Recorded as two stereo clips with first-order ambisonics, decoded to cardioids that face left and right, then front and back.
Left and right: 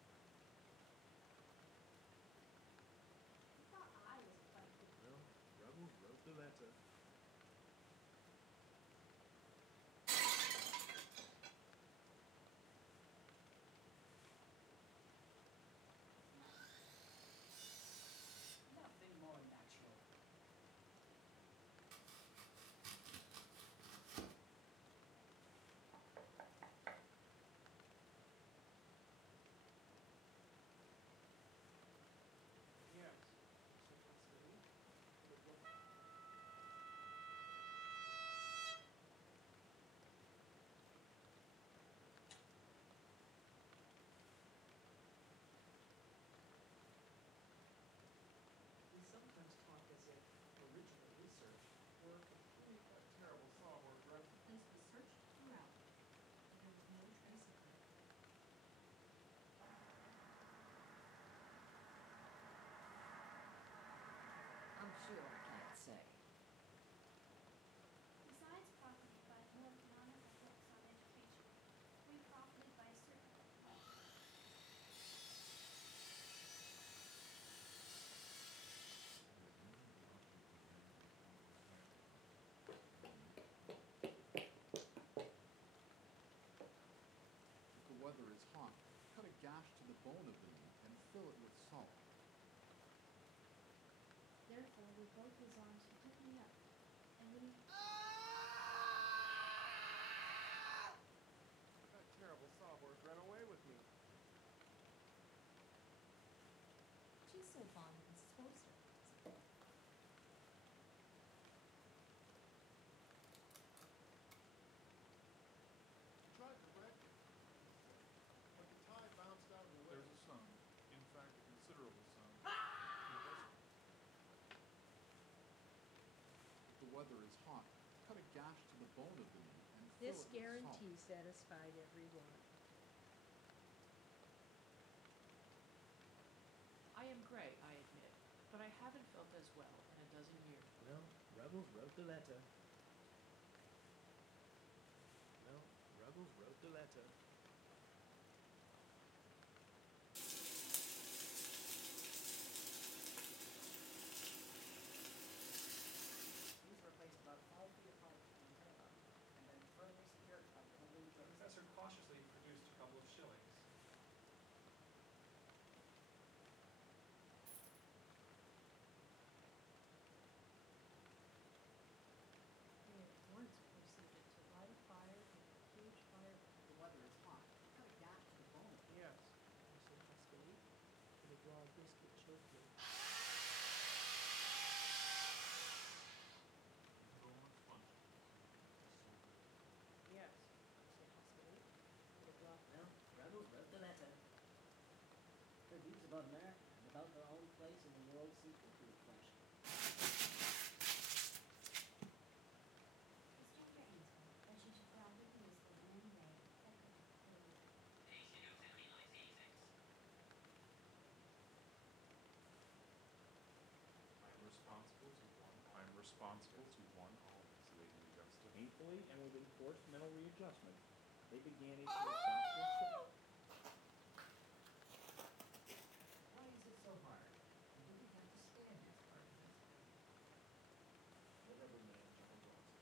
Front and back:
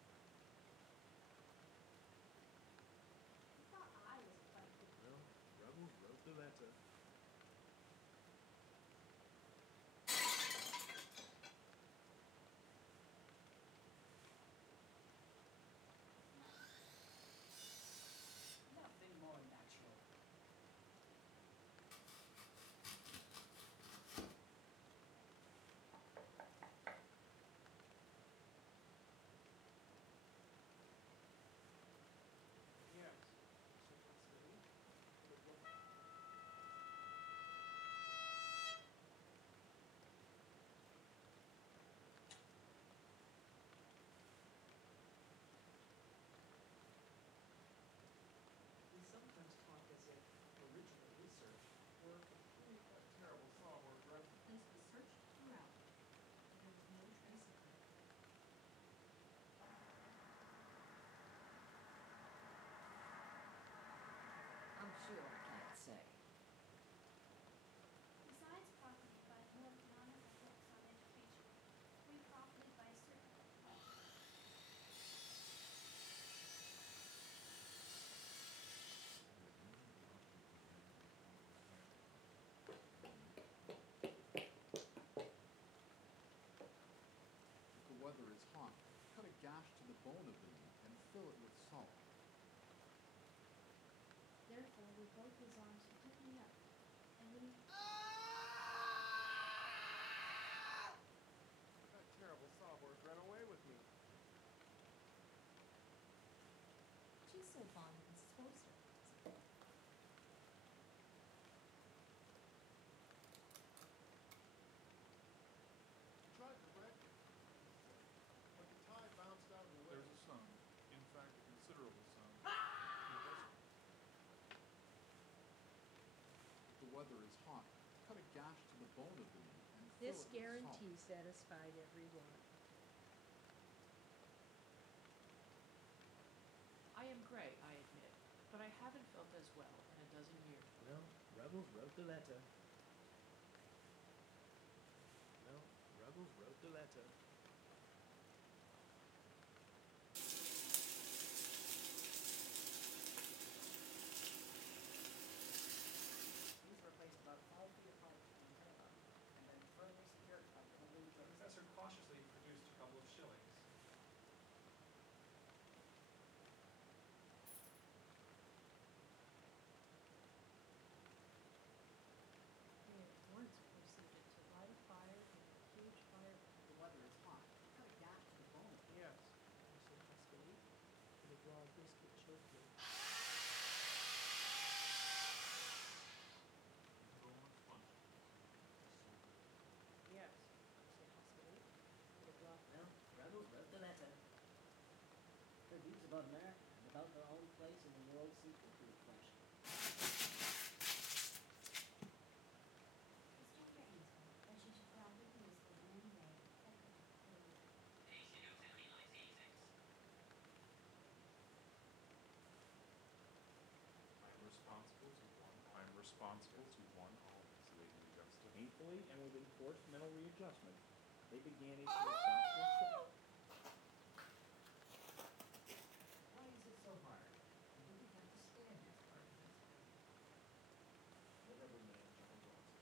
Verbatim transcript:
I thought I was playing. Well, Rebels wrote the letter. Nothing more natural. Yes. We sometimes talk as if original research were a complete but terrible software drug. The place was searched throughout, but there was no trace of her. I'm sure I can't say. Besides profiting by more canonical books on education, we profited by certain books. If the weather is hot, cut a gash to the bone of the meat and fill it with salt. Therefore, we both resolved to pick me up, and we... Ah! That terrible sawhorse ran away with me. She's so fond of Missus Forster. I tried to wreck it, but the tide bounced out of the way. There's a sun. In fact, a considerable sun. Ah! The weather is hot. Cut a gash to the bone of the meat and fill this it guarantee with salt. Satisfied everyone. I am gray, I admit, but I haven't felt as well in a dozen years. Well, Rebels wrote the letter. Well, Rebels wrote the letter. Placed about five feet apart from the minimum, and then further secured by the holy The professor cautiously produced a couple of shillings. They at once proceeded to light a fire in a huge fire. The weather is hot. Cut a gash to the bone. Yes. I said huskily, and the raw biscuit choked me. Yes, said huskily. Well, Rebels wrote the letter. Her views about America and about their own place in the world seem equally question. Mister Baines, that she should probably use the one way that could be I'm responsible to one. I'm responsible to one always, Lady Augusta. Painfully and with enforced mental readjustment, they began a philosophical. Why is it so hard? You didn't have to stand this part of it. Whatever man John wants.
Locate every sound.
3.6 s a woman speaking: 45° left, 2 m
5.0 s a man speaking: 5° left, 0.8 m
10.1 s breaking glass: 70° right, 0.6 m
16.3 s sawing: 120° right, 1.3 m
18.7 s a man speaking: 25° left, 3 m
21.9 s chopping: 55° right, 1.4 m
25.9 s knocking: 125° right, 1.0 m
32.9 s a woman speaking: 30° right, 2.5 m
35.6 s a trumpet: 35° right, 1.4 m
42.3 s tearing paper: 35° left, 1.2 m
48.9 s a man speaking: 135° right, 2.5 m
52.9 s a man speaking: 70° right, 3.5 m
54.3 s a woman speaking: 75° right, 4.5 m
59.6 s a bird: 40° right, 1.2 m
64.8 s a woman speaking: 125° right, 1.1 m
68.2 s a woman speaking: 110° right, 3 m
73.5 s sawing: 30° left, 3 m
79.3 s a man speaking: 70° right, 4.5 m
82.7 s running footsteps: 70° left, 1.4 m; by 86.7 s 105° right, 3 m
87.8 s a man speaking: 55° right, 0.9 m
94.5 s a woman speaking: 90° right, 1.2 m
97.7 s a scream: 90° right, 3.5 m
101.9 s a man speaking: 35° right, 0.6 m
107.3 s a woman speaking: 45° left, 1.2 m
109.2 s dripping: 175° right, 0.8 m
116.2 s a man speaking: 60° left, 1.4 m
119.9 s a man speaking: 165° left, 0.9 m
122.4 s a scream: 30° left, 0.6 m
124.5 s a cupboard door: 20° left, 0.6 m
126.7 s a man speaking: 60° right, 0.9 m
130.0 s a woman speaking: 115° left, 0.6 m
136.9 s a woman speaking: 135° right, 1.3 m
140.8 s a man speaking: 135° right, 0.6 m
145.4 s a man speaking: 125° right, 0.6 m
150.2 s frying: 175° left, 1.2 m
156.6 s a man speaking: 15° left, 1.7 m
161.2 s a man speaking: 105° right, 3.5 m
167.4 s a dropped coin: 85° right, 4 m
172.9 s a woman speaking: straight behind, 1.4 m
176.6 s a man speaking: 35° left, 2.5 m
178.9 s a woman speaking: 45° right, 0.8 m
182.8 s a drill: 110° right, 3.5 m
186.9 s a man speaking: 75° right, 4.5 m
190.1 s a woman speaking: 120° left, 1.0 m
192.7 s a man speaking: 45° left, 2 m
195.7 s a man speaking: 165° right, 1.2 m
199.6 s crumpling: 70° right, 0.6 m
203.4 s a woman speaking: 100° right, 3.5 m
208.1 s whispering: 120° left, 2.5 m
214.2 s a man speaking: 10° left, 2.5 m
215.7 s a man speaking: 20° right, 1.1 m
218.5 s a man speaking: 60° left, 0.7 m
221.9 s a scream: 175° left, 1.1 m
223.5 s footsteps: 70° right, 2.5 m; by 226.2 s 135° left, 1.2 m
226.3 s a man speaking: 60° right, 4 m
231.4 s a man speaking: 70° right, 4 m